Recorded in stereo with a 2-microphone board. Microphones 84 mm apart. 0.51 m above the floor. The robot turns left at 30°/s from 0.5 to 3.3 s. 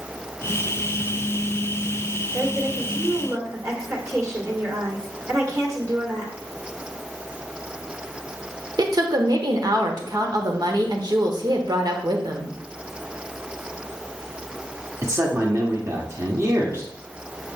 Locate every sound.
2.3 s a woman speaking: 55° right (ahead or behind), 1.8 m; by 6.3 s 40° right (ahead or behind), 1.8 m
8.8 s a woman speaking: 50° right (ahead or behind), 1.1 m
15.0 s a man speaking: 35° right (ahead or behind), 1.2 m